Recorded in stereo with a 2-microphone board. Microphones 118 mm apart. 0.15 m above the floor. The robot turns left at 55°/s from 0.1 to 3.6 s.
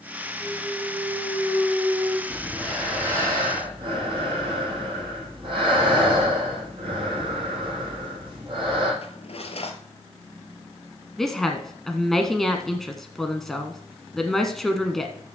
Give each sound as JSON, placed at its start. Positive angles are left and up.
{"t": 0.4, "sound": "a clunk", "azimuth_deg": -130, "distance_m": 2.5}
{"t": 2.2, "sound": "breathing", "azimuth_deg": 25, "distance_m": 6.5}
{"t": 9.0, "sound": "cutlery clinking", "side_deg": 60, "distance_m": 1.7}
{"t": 11.2, "sound": "a woman speaking", "side_deg": 5, "distance_m": 1.1}